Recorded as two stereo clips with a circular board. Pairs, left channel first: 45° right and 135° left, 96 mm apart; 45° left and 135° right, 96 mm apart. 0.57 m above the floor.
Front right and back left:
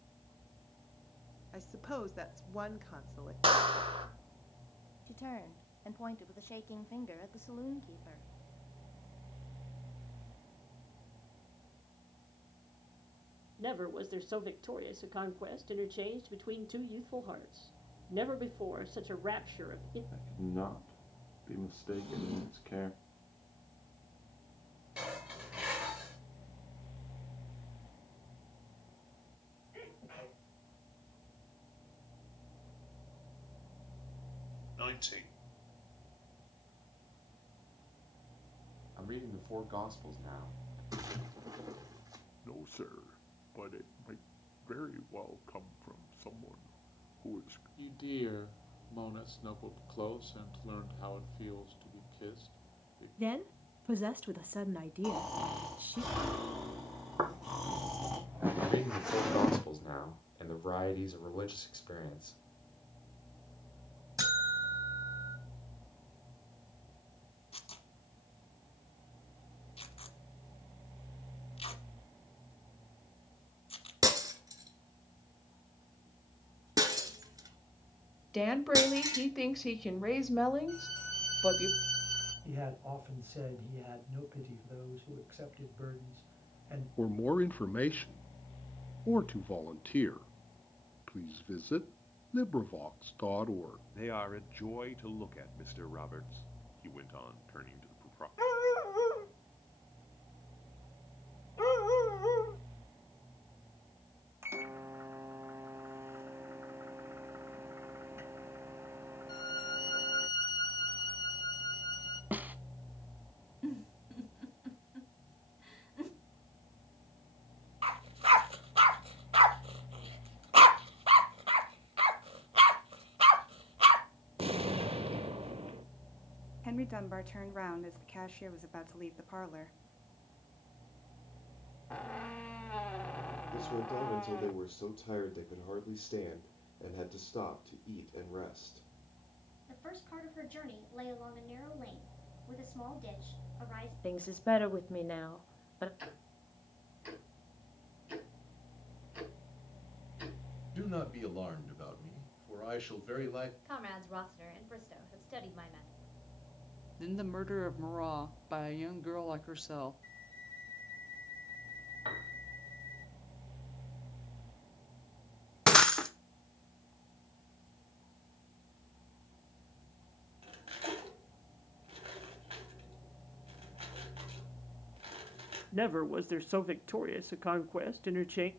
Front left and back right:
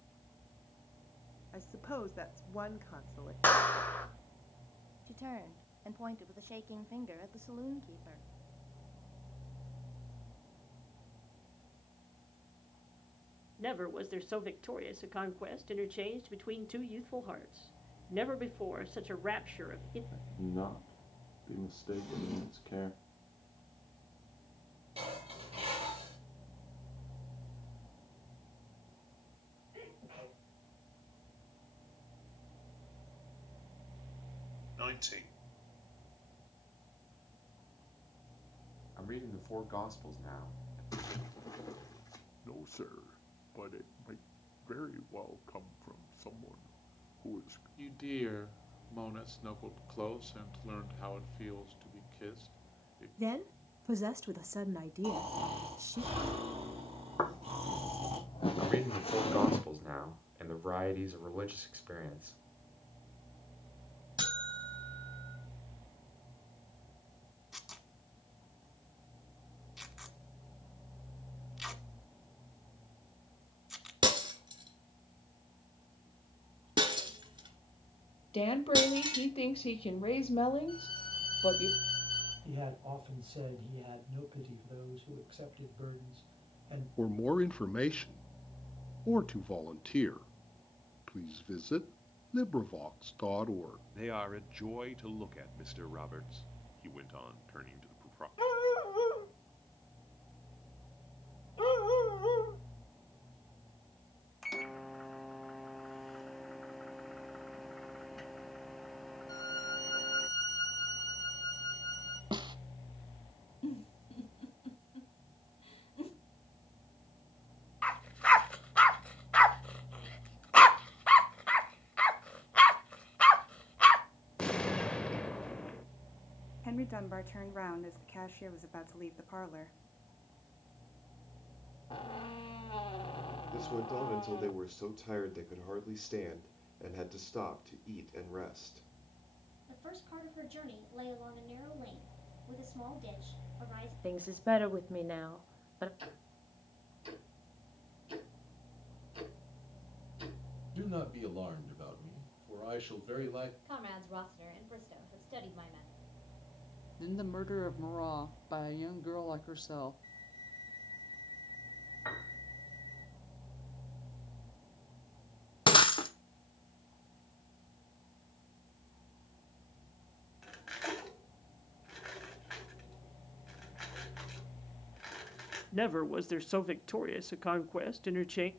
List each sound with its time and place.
1.5 s a woman speaking: 55° left, 0.9 m
3.4 s a clap: 115° left, 1.7 m
5.1 s a woman speaking: 90° right, 0.7 m
13.6 s a man speaking: 150° left, 1.2 m
20.1 s a man speaking: 20° left, 1.3 m
21.9 s a drawer: 135° left, 3.5 m
25.0 s dishes clattering: 145° right, 6.5 m
29.7 s a sneeze: 120° right, 3.5 m
34.8 s a man speaking: 85° right, 2.0 m
39.0 s a man speaking: 100° left, 3 m
40.9 s a splash: 90° left, 1.4 m
42.4 s a man speaking: 5° left, 0.8 m
47.8 s a man speaking: 35° right, 1.3 m
53.2 s a woman speaking: 170° right, 0.7 m
55.0 s snoring: 140° right, 5.5 m
57.2 s footsteps: 90° left, 2.5 m; by 59.6 s 40° left, 2.5 m
58.6 s a man speaking: 65° right, 2 m
64.2 s a buzzer: 170° right, 4.5 m
67.5 s tearing paper: 50° right, 1.4 m
74.0 s breaking glass: 175° right, 1.7 m
78.3 s a woman speaking: 45° left, 2 m
80.7 s a violin: 40° left, 2.5 m
82.4 s a man speaking: 160° right, 3.5 m
87.0 s a man speaking: 10° right, 0.6 m
94.0 s a man speaking: 65° right, 0.7 m
98.4 s a dog barking: 10° left, 1.2 m
104.4 s a microwave: 135° left, 0.5 m
109.3 s a violin: 5° right, 1.2 m
112.3 s a snare drum: 155° right, 0.6 m
113.6 s a giggle: 45° left, 2.5 m
117.8 s a dog barking: 125° left, 1.0 m
124.4 s an explosion: 125° left, 0.6 m
126.6 s a woman speaking: 20° left, 1.1 m
131.9 s a squeak: 30° left, 0.7 m
133.5 s a man speaking: 50° right, 1.6 m
139.7 s a woman speaking: 120° right, 5.5 m
144.0 s a woman speaking: 95° right, 0.9 m
146.0 s ticking: 150° right, 4.5 m
150.7 s a man speaking: 130° right, 3.5 m
153.7 s a woman speaking: 145° right, 3 m
157.0 s a woman speaking: 55° left, 0.9 m
160.0 s a flute: 15° left, 2 m
162.1 s a piano: 110° left, 3.5 m
165.7 s breaking glass: 35° left, 1.0 m
170.4 s cutlery clinking: 135° left, 2.5 m
175.7 s a man speaking: 120° left, 0.6 m